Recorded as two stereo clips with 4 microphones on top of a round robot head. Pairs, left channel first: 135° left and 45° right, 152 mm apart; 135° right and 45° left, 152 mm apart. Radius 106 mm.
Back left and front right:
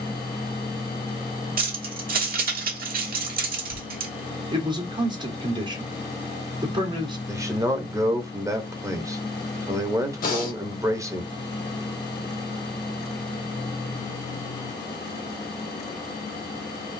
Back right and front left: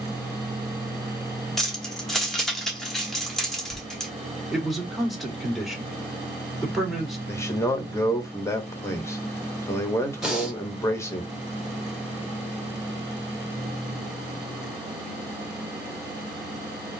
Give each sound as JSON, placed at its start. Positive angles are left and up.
{"t": 1.6, "sound": "keys jangling", "azimuth_deg": -45, "distance_m": 1.0}
{"t": 4.5, "sound": "a man speaking", "azimuth_deg": -40, "distance_m": 1.5}
{"t": 7.3, "sound": "a man speaking", "azimuth_deg": -85, "distance_m": 1.1}
{"t": 10.2, "sound": "breathing", "azimuth_deg": 130, "distance_m": 1.7}